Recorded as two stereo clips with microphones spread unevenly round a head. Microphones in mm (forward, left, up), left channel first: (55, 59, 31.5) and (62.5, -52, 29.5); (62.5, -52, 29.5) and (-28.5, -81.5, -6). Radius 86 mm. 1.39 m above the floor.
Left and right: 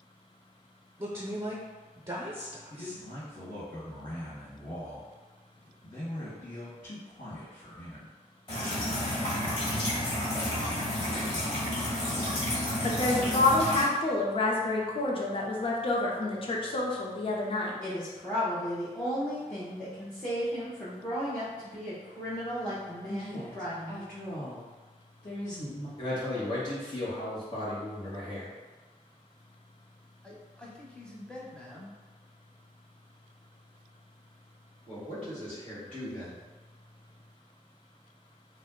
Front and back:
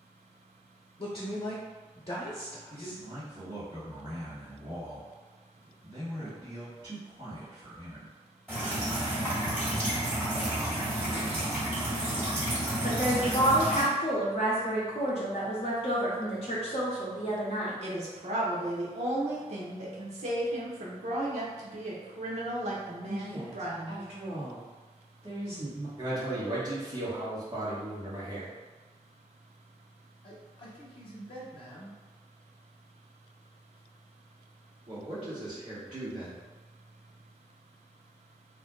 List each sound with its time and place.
1.0 s a woman speaking: 30° right, 0.7 m
2.7 s a man speaking: 140° left, 1.7 m
8.5 s dripping: 70° left, 1.4 m
12.8 s a woman speaking: 55° left, 0.6 m
17.8 s a woman speaking: 175° left, 0.6 m
23.0 s a woman speaking: 135° left, 0.9 m
26.0 s a man speaking: 150° left, 0.9 m
30.2 s a man speaking: 10° left, 0.8 m
34.9 s a man speaking: 150° left, 1.4 m